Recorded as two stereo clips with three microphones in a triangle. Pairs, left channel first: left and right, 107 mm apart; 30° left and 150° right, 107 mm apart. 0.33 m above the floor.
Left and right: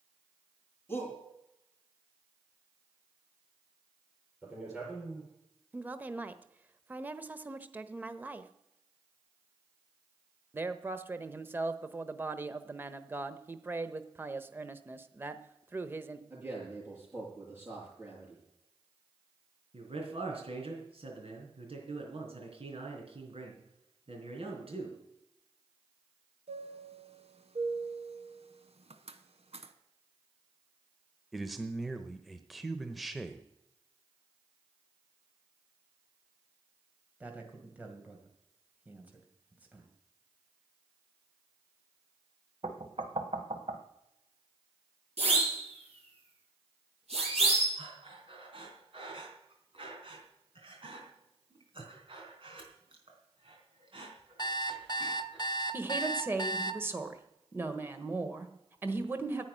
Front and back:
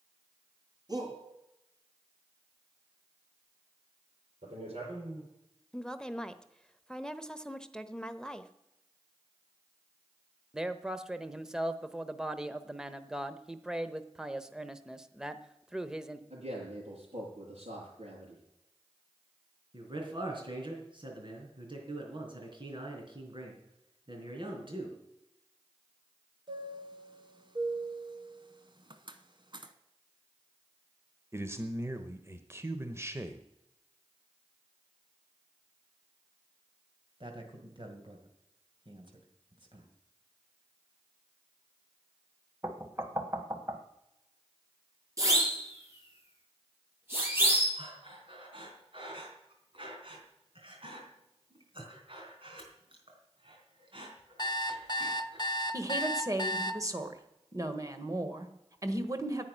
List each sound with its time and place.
0.9 s a shout: 160° left, 4 m
4.4 s a man speaking: 170° right, 6.5 m
5.7 s a woman speaking: 45° right, 0.8 m
10.5 s a man speaking: 75° right, 0.9 m
16.3 s a man speaking: 160° right, 8 m
19.7 s a man speaking: 110° right, 3.5 m
26.5 s a chime: 105° right, 1.0 m
31.3 s a man speaking: straight behind, 0.9 m
37.2 s a man speaking: 165° right, 2.5 m
42.6 s knocking: 90° right, 1.5 m
45.2 s a siren: 90° right, 5 m; by 47.7 s 80° right, 6 m
47.8 s breathing: 120° right, 4 m
54.4 s an alarm clock: 60° left, 0.8 m
55.7 s a woman speaking: 140° right, 1.6 m